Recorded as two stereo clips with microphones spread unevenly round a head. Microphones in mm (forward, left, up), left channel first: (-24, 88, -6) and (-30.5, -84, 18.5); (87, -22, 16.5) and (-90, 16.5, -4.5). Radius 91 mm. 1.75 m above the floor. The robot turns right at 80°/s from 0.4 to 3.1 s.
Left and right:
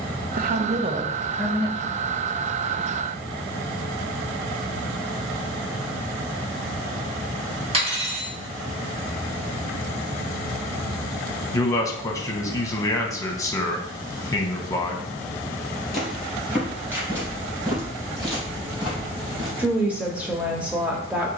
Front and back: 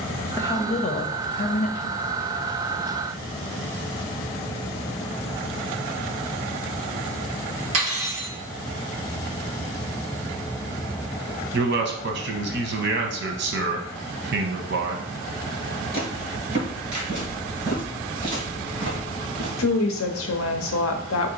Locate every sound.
0.4 s a woman speaking: 80° right, 0.5 m; by 1.9 s 35° left, 0.5 m
7.7 s cutlery clinking: 140° right, 1.9 m
11.5 s a man speaking: 160° left, 0.8 m
15.9 s footsteps: 165° right, 1.9 m; by 19.5 s 150° right, 3.5 m
19.6 s a woman speaking: 10° right, 0.7 m